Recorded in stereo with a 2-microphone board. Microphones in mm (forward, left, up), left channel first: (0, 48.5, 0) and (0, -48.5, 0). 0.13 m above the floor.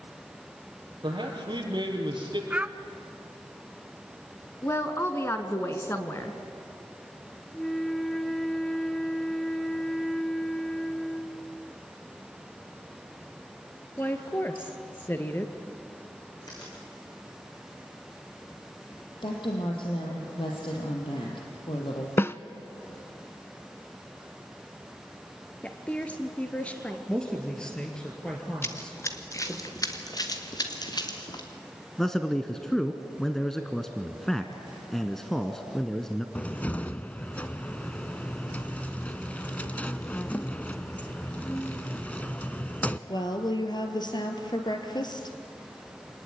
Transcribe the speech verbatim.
Perhaps we've made a mistake. Well, I'll be out of the way somewhere. Why, of course, said Edith. Doctor Martineau rested on that, poor little. That fierce and feverish flame. Most of these snakes are quite harmless. Thus a belief is true when there is a corresponding fact, and is false when there is no. Well, will you have the samp for breakfast?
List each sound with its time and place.
1.0 s a man speaking: 50° right (ahead or behind), 4 m
2.5 s a child speaking: 15° right (ahead or behind), 0.6 m
4.6 s a woman speaking: 25° left (ahead or behind), 1.8 m
7.5 s a flute: 5° left (ahead or behind), 0.9 m
14.0 s a woman speaking: 20° left (ahead or behind), 2.0 m
16.5 s a finger snap: 45° left (ahead or behind), 8 m
19.2 s a woman speaking: 60° left (ahead or behind), 4 m
22.2 s a snare drum: 25° left (ahead or behind), 0.5 m
25.6 s a woman speaking: 15° left (ahead or behind), 2 m
27.1 s a man speaking: 10° left (ahead or behind), 2.5 m
28.6 s running footsteps: 25° left (ahead or behind), 1.9 m; by 31.5 s 45° left (ahead or behind), 3.5 m
32.0 s a man speaking: 5° left (ahead or behind), 1.1 m
36.4 s a cupboard door: 15° left (ahead or behind), 0.6 m
43.1 s a woman speaking: 45° left (ahead or behind), 2.5 m